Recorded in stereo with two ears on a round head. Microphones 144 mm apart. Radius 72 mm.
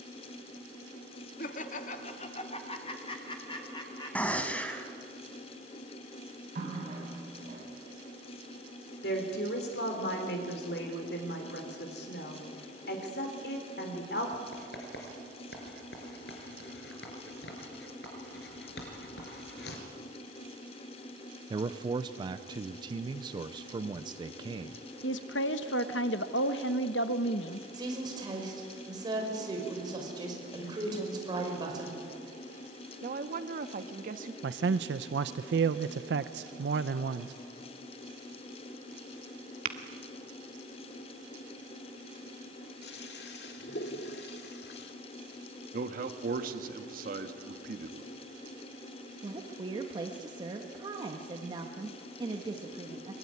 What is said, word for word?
Their dearest love my makers laid within my breast of snow, except it and the Alp. They were forced back to the teeming source from whence they came. He is praised for a kind of O. Henry double meaning. Season to taste, and serve the soup with the sausages and croutons fried in butter. Now I wonder if I can guess who... My senses was to feel its effects more than once. Note how force is emphasized repeatedly. What a queer place to serve pie, said Malcolm in a disapproving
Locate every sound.
1.4 s laughter: 60° left (ahead or behind), 1.9 m; by 5.0 s 25° left (ahead or behind), 4.5 m
4.2 s a gunshot: 10° left (ahead or behind), 1.6 m
6.5 s a running tap: 45° right (ahead or behind), 5.5 m
9.0 s a woman speaking: 70° left (ahead or behind), 3.5 m
14.5 s writing: 75° left (ahead or behind), 4 m
21.5 s a man speaking: 25° right (ahead or behind), 0.7 m
25.0 s a woman speaking: 85° left, 1.3 m
27.7 s a woman speaking: 25° right (ahead or behind), 6 m
33.0 s a woman speaking: 55° right (ahead or behind), 1.4 m
34.4 s a man speaking: 75° right (ahead or behind), 0.7 m
39.6 s tapping: 60° right (ahead or behind), 1.8 m
42.8 s a toilet flushing: 75° left (ahead or behind), 2 m
45.7 s a man speaking: 60° right (ahead or behind), 1.6 m
49.2 s a woman speaking: 30° right (ahead or behind), 1.4 m